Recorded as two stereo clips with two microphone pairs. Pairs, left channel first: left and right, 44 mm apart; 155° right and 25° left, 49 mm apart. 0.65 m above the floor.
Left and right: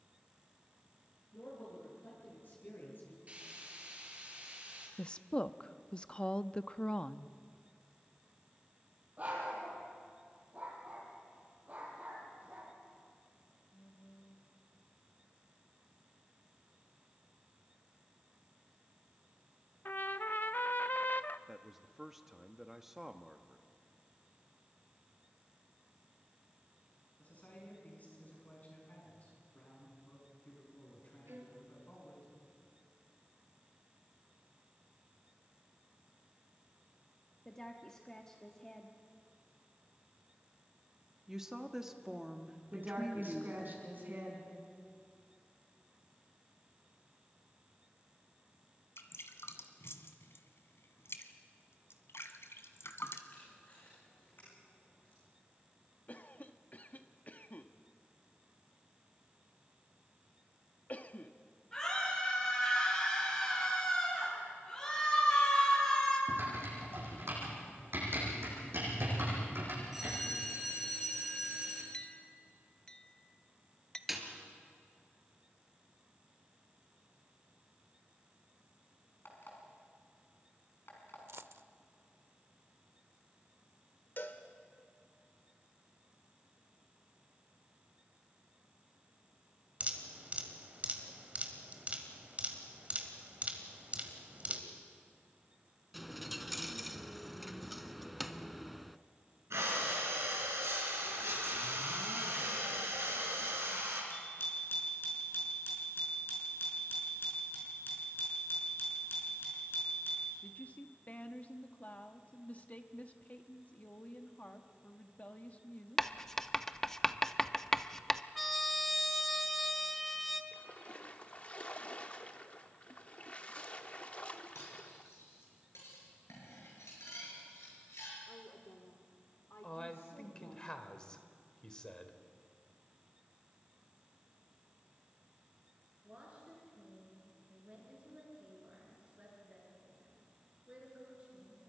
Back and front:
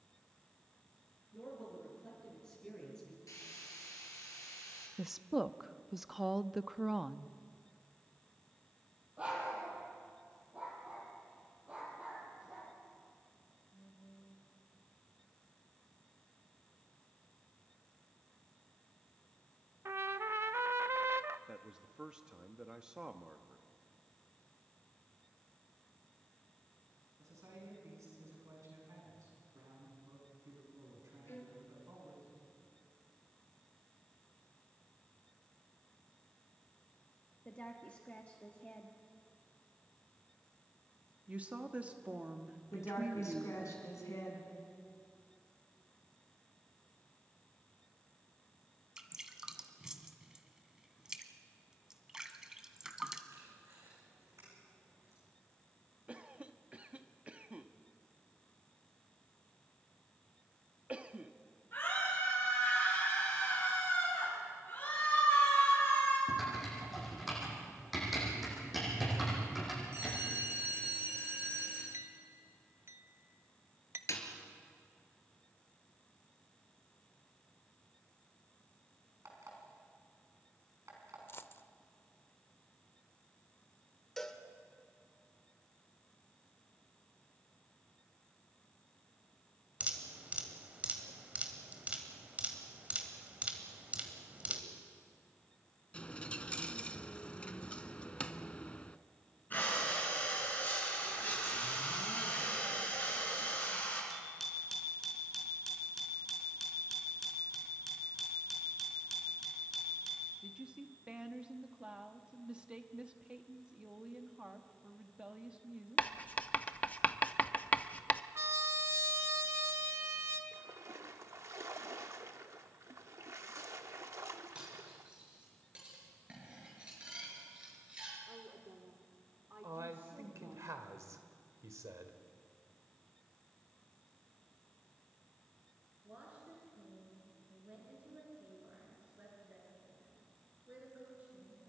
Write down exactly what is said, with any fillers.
This book was called the Quran. That was the first time that I saw Margaret. The Society of Beasts is a collection of patterns. Brown, look, beautiful, attractive, but always. The darky scratched his head. You saw this form. The darky scratched his head. Did you see banners in the clouds and mistake Miss Peyton's Aeolian harp for rebellious music? Oh, Adele, I, I so think it has, he said. Washed and clean, we went into a hay barn swept by the wind, where the coachman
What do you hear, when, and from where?
1.3 s a man speaking: 130° left, 9.5 m
3.3 s frying: 150° right, 5 m
5.0 s a woman speaking: 100° left, 0.5 m
9.2 s a dog barking: 40° right, 6 m
13.7 s a phone buzzing: 140° left, 2.5 m
19.9 s a trumpet: 55° left, 0.5 m
21.5 s a man speaking: 15° right, 0.8 m
27.2 s a man speaking: 35° left, 7.5 m
31.3 s a violin: 115° right, 3.5 m
37.5 s a woman speaking: 155° left, 1.3 m
41.3 s a woman speaking: 15° right, 1.4 m
42.7 s a woman speaking: 135° right, 5 m
49.0 s dripping: 105° left, 1.4 m
53.3 s tape being pulled: 45° left, 8 m
56.1 s a cough: 75° left, 1.0 m
61.7 s a scream: 155° left, 9.5 m
66.3 s typing on a keyboard: 60° right, 8.5 m
69.9 s a bell: 10° right, 6.5 m
71.9 s a clink: 20° left, 0.8 m
74.1 s a snare drum: straight behind, 3 m
79.2 s an alarm clock: 55° left, 4.5 m
81.3 s a dropped coin: 110° right, 0.6 m
84.2 s a cowbell: 125° left, 1.6 m
89.8 s dripping: 35° right, 2 m
95.9 s a dropped coin: straight behind, 0.6 m
99.5 s breathing: 95° right, 6 m
104.1 s a bicycle bell: 125° left, 5.5 m
110.4 s a woman speaking: 80° left, 1.3 m
116.0 s writing: 160° left, 0.6 m
118.3 s a trumpet: straight ahead, 1.4 m
120.5 s a splash: 35° left, 1.1 m
124.5 s cutlery clinking: 95° left, 7 m
128.3 s a woman speaking: 75° left, 1.6 m
129.6 s a man speaking: 20° left, 2.0 m
136.0 s a woman speaking: 30° right, 9 m